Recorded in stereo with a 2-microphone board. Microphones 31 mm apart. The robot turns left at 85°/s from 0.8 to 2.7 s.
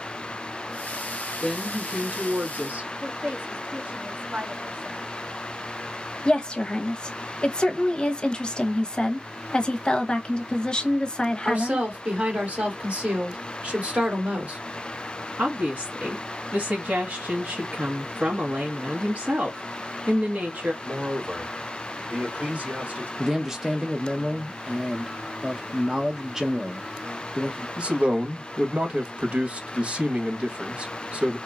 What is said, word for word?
Then he came towards us. Your face is twitching in spite of yourself. Yes, Your Highness. It certainly is interesting, he said, as he fell back into position beside Hannah. Our self, behind our self concealed, should startle most. Obviously, the suggestion should come from a layman himself, in the nature. Moreover, the ecclesiastic... The understanding of memory and of knowledge in general. This alone would not have produced the seeming indifference, so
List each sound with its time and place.
1.4 s a woman speaking: 15° left, 1.5 m; by 2.9 s 95° right, 1.5 m
3.0 s a woman speaking: 45° right (ahead or behind), 1.7 m
6.2 s a woman speaking: 30° left (ahead or behind), 0.8 m
11.4 s a woman speaking: 45° right (ahead or behind), 2.5 m
15.4 s a woman speaking: 60° right (ahead or behind), 1.1 m
20.8 s a man speaking: 45° right (ahead or behind), 2.5 m
23.2 s a man speaking: 15° right (ahead or behind), 0.6 m
27.8 s a man speaking: 40° right (ahead or behind), 1.0 m